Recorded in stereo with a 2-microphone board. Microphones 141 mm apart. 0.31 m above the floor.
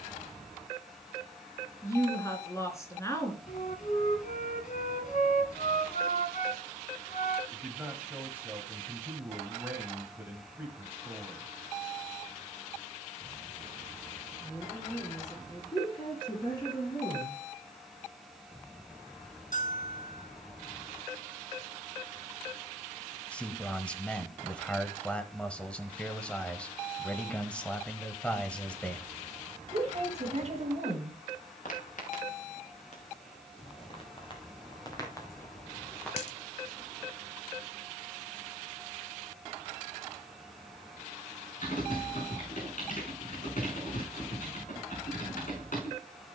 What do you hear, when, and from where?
1.8 s a woman speaking: 20° left (ahead or behind), 3 m
3.5 s a flute: 70° left (ahead or behind), 1.4 m
7.5 s a man speaking: 15° right (ahead or behind), 1.5 m
14.4 s a woman speaking: 25° left (ahead or behind), 5 m
15.7 s a woman speaking: 35° left (ahead or behind), 4.5 m
19.5 s a bell: 65° left (ahead or behind), 3.5 m
23.3 s a man speaking: 10° left (ahead or behind), 1.3 m
29.7 s a woman speaking: 50° right (ahead or behind), 2.5 m
31.6 s footsteps: 60° left (ahead or behind), 4.5 m; by 37.1 s 5° right (ahead or behind), 4 m
36.2 s a dropped coin: 50° left (ahead or behind), 0.9 m
41.6 s typing on a keyboard: 65° left (ahead or behind), 5.5 m